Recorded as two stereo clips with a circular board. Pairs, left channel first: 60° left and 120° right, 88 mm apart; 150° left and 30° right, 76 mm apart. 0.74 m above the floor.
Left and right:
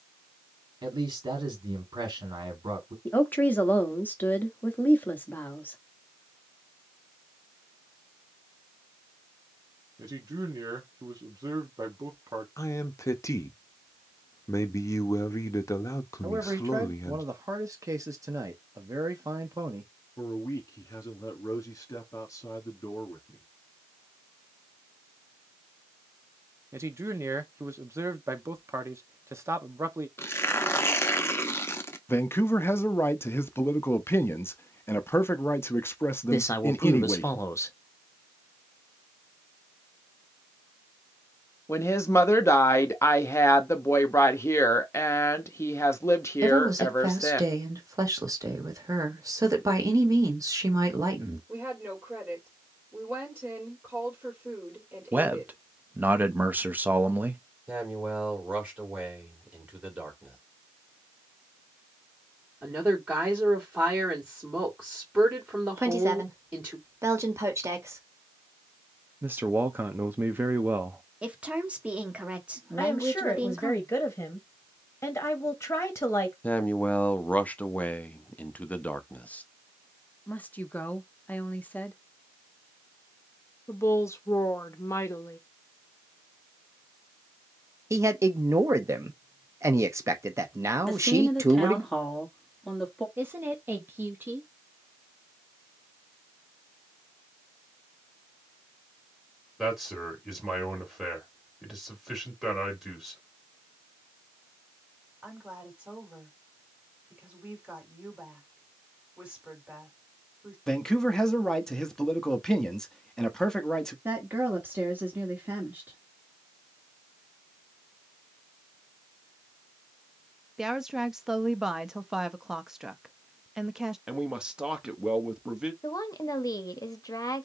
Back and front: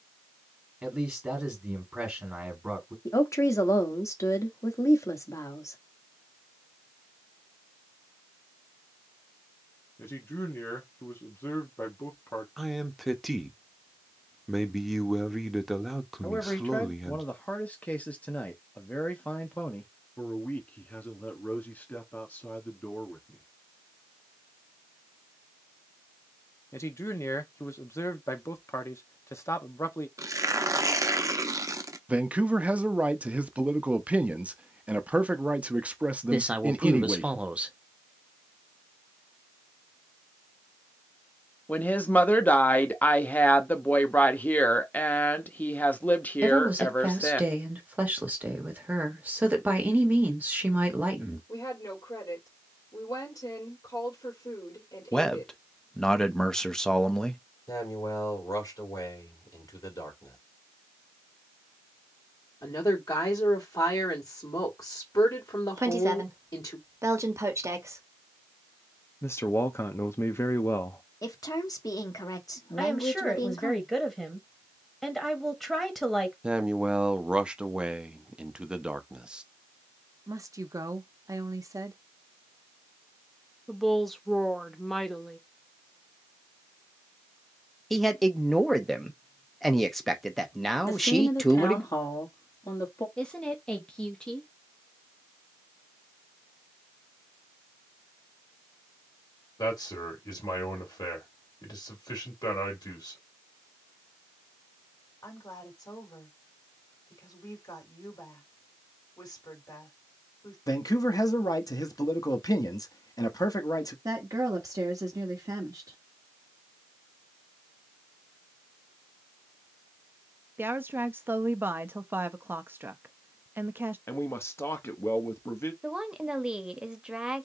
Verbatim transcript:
At least that is the impression I have brought with... The oak trees alone stood with leafless boughs. As he drew near, he was observed by both parties. I am Petit. Maybe you will read it aloud to However, me slowly. However, he tried and... one of the hardest cases tonight. A very fine pony. For a week, he hasn't let Rosie step outside the door with me. As he drew near, he was observed by both parties to stop abruptly. Vancouver has a right to his political opinions and a perfect right to express them. This I will in prove any as way. follows. When his mother died, I had the boy brought here, and he has lived here ever since. It was a fast day and fleshless day with her, so that by any means she might lighten. We had no credit. We went in, called for food, and Webbed, ate it. Nodded Mercer solemnly. Samuel rushed away into the darkness. Another geyser of fire and smoke spurted from the hole into Belgian poached eggs. Mister Walcott knows me very well. If terms be incorrect, I am sure it was very good of him, and I will try to like... Samuel rushed away into the darkness. Must you go? I only said. The bulls roared mightily. He had ignored them, and he expected that now she too would... Hall on the fo- Isn't it a beauty? That, sir, is my own affair. It is sufficient that I do so. I'm glad it's over, because we've got you back, whispered Beth. Who's... Vancouver has a right to his political opinions, and a perfect right to... That girl upstairs is nearly famished. The hours dragged slowly by till five o'clock struck, and the cash... And we must stock it well with provision. The one in the lead is dragging...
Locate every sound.
0.8 s a man speaking: 105° right, 2 m
3.0 s a woman speaking: 120° left, 1.0 m
10.0 s a man speaking: 160° right, 1.0 m
12.6 s a man speaking: 60° left, 0.7 m
16.2 s a man speaking: 150° right, 0.9 m
20.2 s a man speaking: 90° left, 1.5 m
26.7 s a man speaking: 170° right, 0.8 m
30.2 s tearing paper: straight ahead, 0.5 m
32.1 s a man speaking: 30° left, 0.5 m
36.3 s a man speaking: 35° left, 0.7 m
41.7 s a woman speaking: 95° left, 0.8 m
46.4 s a woman speaking: 90° right, 1.5 m
51.5 s a woman speaking: 170° left, 2.5 m
55.1 s a man speaking: 145° right, 0.6 m
57.7 s a man speaking: 165° left, 2.5 m
62.6 s a woman speaking: 165° left, 2.5 m
65.8 s a woman speaking: 70° right, 1.2 m
69.2 s a man speaking: 175° right, 0.6 m
71.2 s a woman speaking: 165° left, 1.1 m
72.8 s a woman speaking: 65° left, 1.2 m
76.4 s a man speaking: 25° left, 0.5 m
80.3 s a woman speaking: 5° right, 0.7 m
83.7 s a woman speaking: 65° left, 0.8 m
87.9 s a man speaking: 125° right, 0.8 m
90.8 s a woman speaking: 145° left, 1.5 m
93.2 s a woman speaking: 150° right, 1.0 m
99.6 s a man speaking: 155° left, 2.5 m
105.2 s a woman speaking: 165° left, 2.5 m
110.7 s a man speaking: 140° left, 0.8 m
114.0 s a woman speaking: 60° right, 1.0 m
120.6 s a woman speaking: 40° right, 0.5 m
124.1 s a man speaking: 165° left, 0.9 m
125.8 s a woman speaking: 45° left, 0.8 m